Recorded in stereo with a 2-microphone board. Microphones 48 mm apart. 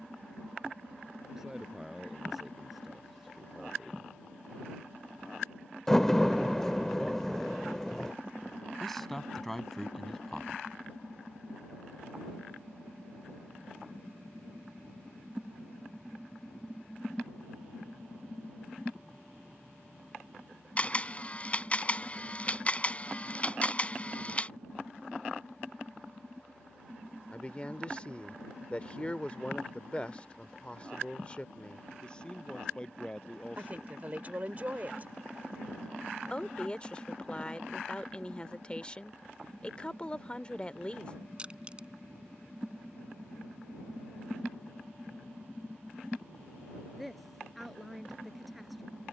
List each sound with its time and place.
1.3 s a man speaking: 10° right (ahead or behind); by 4.1 s 5° left (ahead or behind)
5.9 s a door slam: 10° left (ahead or behind)
8.8 s a man speaking: 5° left (ahead or behind)
20.8 s a camera shutter: 30° left (ahead or behind)
27.3 s a man speaking: 25° left (ahead or behind)
31.9 s a man speaking: 20° left (ahead or behind)
33.6 s a woman speaking: 35° right (ahead or behind)
36.3 s a woman speaking: 25° left (ahead or behind)
41.4 s crushing: 25° right (ahead or behind)
47.0 s a woman speaking: centre (ahead or behind)